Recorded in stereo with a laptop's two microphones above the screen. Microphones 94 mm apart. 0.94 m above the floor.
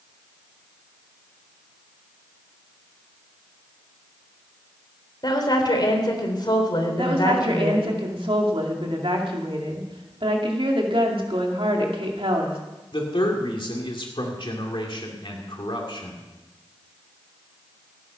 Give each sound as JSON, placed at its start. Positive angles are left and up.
{"t": 5.2, "sound": "a woman speaking", "side_deg": 45, "distance_m": 3.5}
{"t": 7.0, "sound": "a woman speaking", "side_deg": -60, "distance_m": 2.0}
{"t": 12.9, "sound": "a man speaking", "side_deg": 55, "distance_m": 2.0}